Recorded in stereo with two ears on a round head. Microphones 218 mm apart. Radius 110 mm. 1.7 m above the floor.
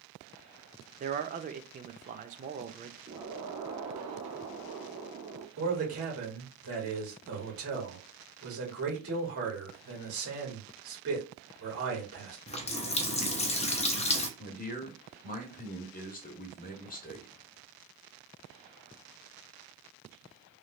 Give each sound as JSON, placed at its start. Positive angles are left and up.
{"t": 1.0, "sound": "a man speaking", "side_deg": -30, "distance_m": 0.6}
{"t": 3.1, "sound": "an explosion", "side_deg": -25, "distance_m": 1.3}
{"t": 5.6, "sound": "a man speaking", "side_deg": -60, "distance_m": 1.9}
{"t": 12.5, "sound": "a running tap", "side_deg": 25, "distance_m": 0.7}
{"t": 14.4, "sound": "a man speaking", "side_deg": 35, "distance_m": 1.1}